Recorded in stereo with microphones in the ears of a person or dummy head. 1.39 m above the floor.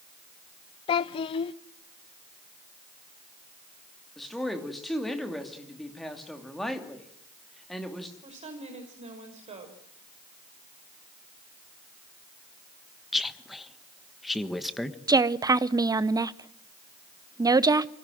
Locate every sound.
0.9 s a child speaking: 30° left (ahead or behind), 0.7 m
4.2 s a woman speaking: centre (ahead or behind), 3 m
8.2 s a woman speaking: 35° right (ahead or behind), 5.5 m
13.1 s a man speaking: centre (ahead or behind), 1.4 m
15.1 s a woman speaking: 20° right (ahead or behind), 0.7 m